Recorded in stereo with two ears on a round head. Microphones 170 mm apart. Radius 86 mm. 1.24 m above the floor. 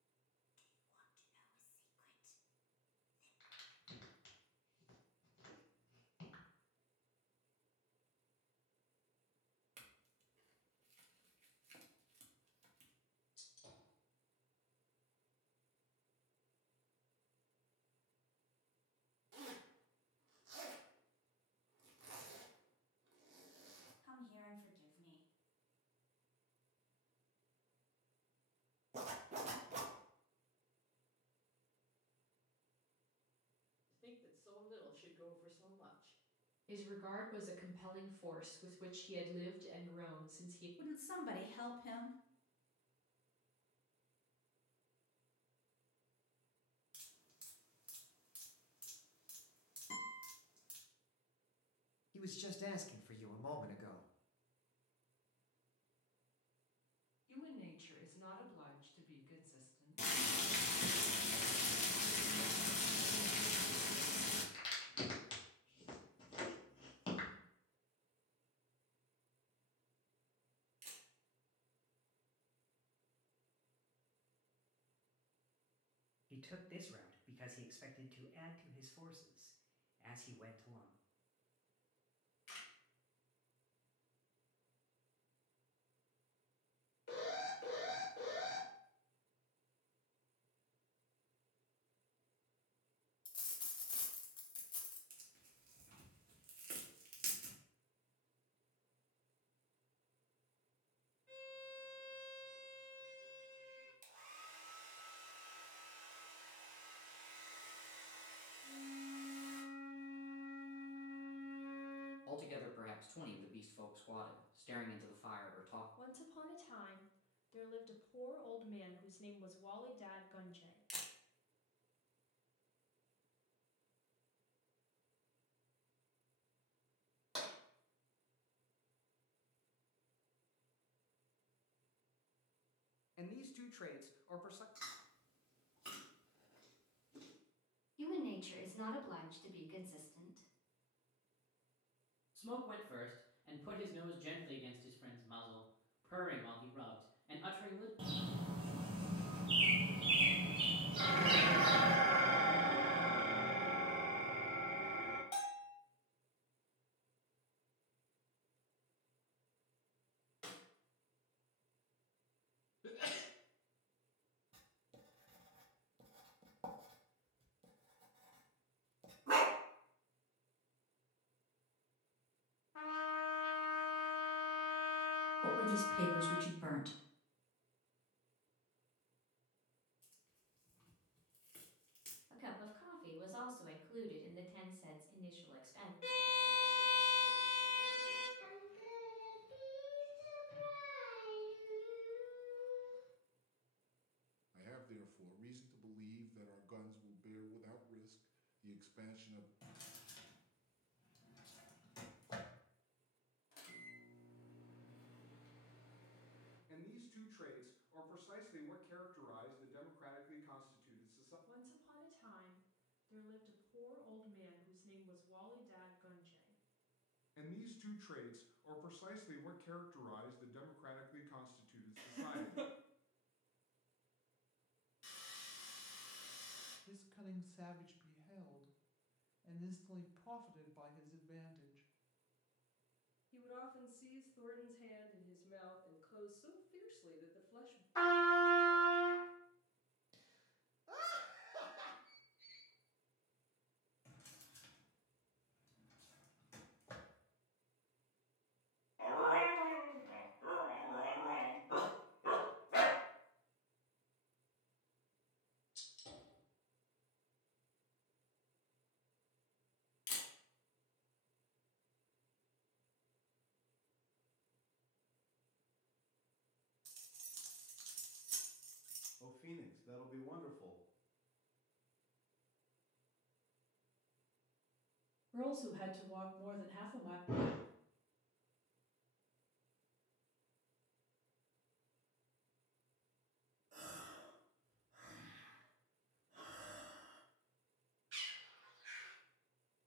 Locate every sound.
0.6 s whispering: 40° left (ahead or behind), 0.6 m
3.4 s a crack: 60° left (ahead or behind), 1.8 m
9.8 s a clink: 35° right (ahead or behind), 0.6 m
13.4 s a gunshot: 30° left (ahead or behind), 1.3 m
19.3 s a zipper: 55° right (ahead or behind), 0.8 m
24.0 s a woman speaking: 75° left (ahead or behind), 1.4 m
28.9 s a zipper: 35° right (ahead or behind), 0.5 m
33.9 s a woman speaking: 10° left (ahead or behind), 1.4 m
36.7 s a woman speaking: 10° right (ahead or behind), 1.2 m
40.8 s a woman speaking: 50° left (ahead or behind), 0.8 m
46.9 s dripping: 5° right (ahead or behind), 0.9 m
49.9 s a guitar: 35° left (ahead or behind), 1.0 m
52.1 s a man speaking: 75° left (ahead or behind), 0.5 m
57.3 s a woman speaking: 90° left, 1.5 m
60.0 s boiling: 35° left (ahead or behind), 0.7 m
64.5 s a crack: 25° left (ahead or behind), 0.8 m
70.8 s a camera shutter: 35° right (ahead or behind), 0.9 m
76.3 s a man speaking: 5° right (ahead or behind), 0.6 m
82.5 s a camera shutter: 65° left (ahead or behind), 1.3 m
87.1 s an alarm: 55° left (ahead or behind), 1.0 m
93.2 s a dropped coin: 25° left (ahead or behind), 0.5 m
95.1 s tearing paper: 40° right (ahead or behind), 0.8 m
101.3 s a violin: 5° left (ahead or behind), 1.3 m
104.0 s a hair dryer: 40° right (ahead or behind), 0.6 m
108.6 s a flute: 55° left (ahead or behind), 0.6 m
112.3 s a man speaking: 40° left (ahead or behind), 1.2 m
116.0 s a woman speaking: 30° left (ahead or behind), 0.7 m
120.9 s a camera shutter: centre (ahead or behind), 0.6 m
127.3 s tapping: centre (ahead or behind), 1.5 m
133.2 s a man speaking: 70° left (ahead or behind), 0.5 m
134.8 s chewing: 5° right (ahead or behind), 1.5 m
138.0 s a woman speaking: 65° left (ahead or behind), 1.2 m
142.3 s a man speaking: 10° left (ahead or behind), 0.8 m
148.0 s a bird: 25° right (ahead or behind), 0.6 m
151.0 s dishes clattering: 35° right (ahead or behind), 0.7 m
155.3 s a bell: 30° left (ahead or behind), 0.7 m
160.4 s a snare drum: 5° left (ahead or behind), 1.3 m
162.8 s a sneeze: 70° left (ahead or behind), 0.7 m
164.5 s writing: 30° right (ahead or behind), 0.6 m
169.3 s a dog barking: 60° right (ahead or behind), 1.5 m
172.8 s a trumpet: 85° left, 0.5 m
175.4 s a woman speaking: 5° left (ahead or behind), 1.3 m
180.0 s tearing paper: 5° left (ahead or behind), 1.8 m
182.3 s a woman speaking: 20° right (ahead or behind), 1.2 m
186.0 s a violin: 35° left (ahead or behind), 0.7 m
188.4 s singing: 30° left (ahead or behind), 0.9 m
194.5 s a man speaking: 50° right (ahead or behind), 0.5 m
199.6 s a drawer: 20° left (ahead or behind), 0.8 m
203.5 s a microwave: 50° left (ahead or behind), 1.0 m
206.7 s a man speaking: 55° left (ahead or behind), 1.2 m
211.5 s a woman speaking: 60° right (ahead or behind), 1.0 m
217.4 s a man speaking: 65° left (ahead or behind), 0.6 m
222.0 s laughter: 35° right (ahead or behind), 0.6 m
225.0 s sawing: 65° left (ahead or behind), 1.1 m
226.9 s a woman speaking: centre (ahead or behind), 0.7 m
233.3 s a woman speaking: 40° left (ahead or behind), 0.7 m
237.9 s a trumpet: 20° left (ahead or behind), 1.6 m
240.1 s laughter: 20° right (ahead or behind), 0.6 m
242.0 s a squeak: 10° right (ahead or behind), 1.0 m
244.1 s a drawer: 15° left (ahead or behind), 0.7 m
249.0 s a dog barking: 50° left (ahead or behind), 1.2 m
255.8 s a gunshot: 35° left (ahead or behind), 1.1 m
260.1 s a camera shutter: 75° left (ahead or behind), 0.9 m
266.9 s keys jangling: 60° right (ahead or behind), 0.6 m
269.2 s a man speaking: 10° left (ahead or behind), 0.7 m
275.3 s a woman speaking: 5° right (ahead or behind), 0.9 m
277.3 s a thud: 5° left (ahead or behind), 1.4 m
283.7 s a gasp: 40° right (ahead or behind), 0.8 m
288.1 s a bird: 60° right (ahead or behind), 1.2 m